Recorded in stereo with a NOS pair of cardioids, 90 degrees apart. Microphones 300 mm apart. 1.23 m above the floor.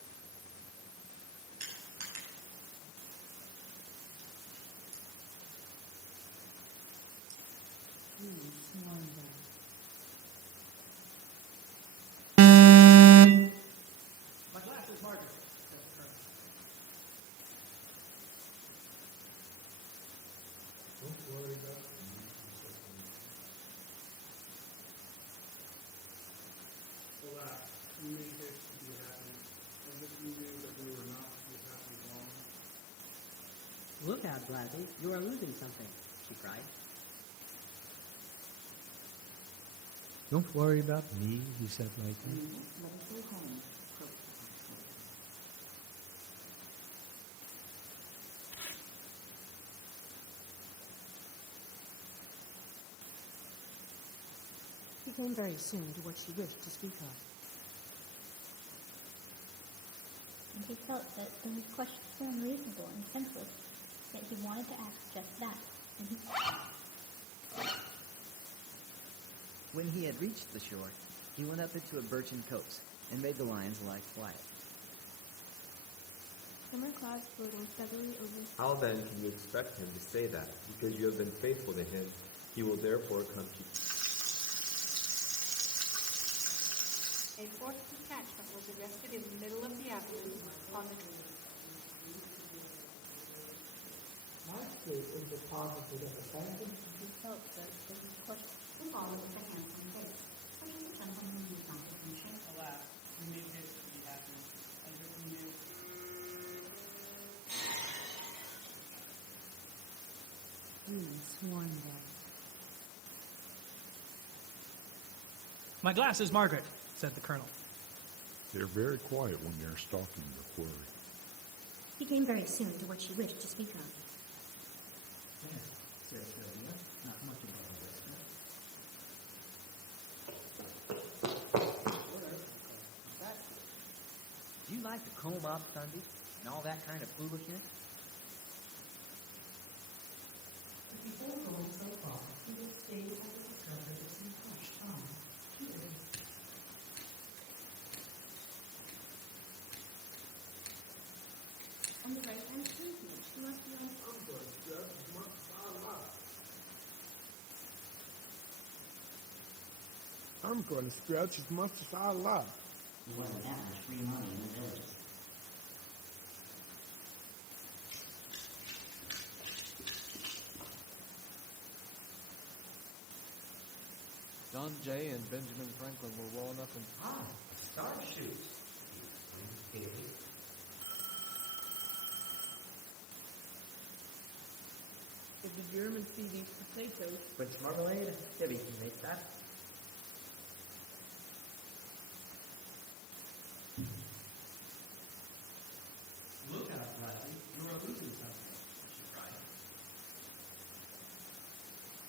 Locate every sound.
1.6 s crushing: 60° right, 8 m
8.2 s a woman speaking: 15° right, 1.8 m
12.4 s an alarm: 55° right, 0.6 m
14.5 s a man speaking: 60° right, 2.5 m
21.0 s a man speaking: 25° right, 5 m
27.2 s a man speaking: 10° left, 4.5 m
34.0 s a woman speaking: 40° left, 1.0 m
40.3 s a man speaking: 60° right, 0.5 m
42.2 s a woman speaking: 55° right, 2.5 m
48.5 s tape being pulled: 5° left, 2.5 m
55.1 s a woman speaking: 15° left, 0.8 m
60.5 s a woman speaking: 15° right, 2.5 m
66.3 s a zipper: straight ahead, 3.5 m
69.7 s a man speaking: 50° right, 0.7 m
76.7 s a woman speaking: 60° left, 1.1 m
78.6 s a man speaking: 50° left, 1.6 m
83.7 s frying: 55° right, 3 m
87.4 s a woman speaking: straight ahead, 3.5 m
90.0 s a woman speaking: 25° right, 9 m
94.4 s a woman speaking: 20° right, 5 m
96.8 s a woman speaking: 15° right, 3 m
98.8 s a woman speaking: 55° right, 4.5 m
102.5 s a man speaking: straight ahead, 6.5 m
105.7 s a violin: 35° right, 10 m
107.5 s breaking glass: 65° right, 7 m
110.8 s a woman speaking: 55° right, 0.8 m
115.8 s a man speaking: 60° right, 0.8 m
118.5 s a man speaking: 55° right, 0.5 m
122.0 s a woman speaking: 45° right, 1.9 m
125.4 s a man speaking: 40° left, 1.9 m
130.3 s running footsteps: 65° right, 4 m
132.0 s a man speaking: 70° right, 2.5 m
134.7 s a man speaking: 5° left, 1.4 m
140.9 s a woman speaking: 45° right, 7.5 m
146.1 s scissors: 55° right, 4.5 m
152.0 s a woman speaking: 40° right, 3 m
154.0 s a man speaking: 5° right, 4.5 m
160.4 s a man speaking: 25° right, 0.5 m
163.1 s a man speaking: 20° right, 9 m
167.9 s running footsteps: 15° right, 7 m
174.5 s a man speaking: straight ahead, 1.3 m
177.0 s a man speaking: 60° right, 5 m
180.8 s a phone ringing: 35° right, 1.7 m
185.4 s a woman speaking: 60° right, 1.6 m
187.4 s a man speaking: 45° right, 2.5 m
193.8 s a cupboard door: 70° right, 2.5 m
196.4 s a woman speaking: 50° right, 10 m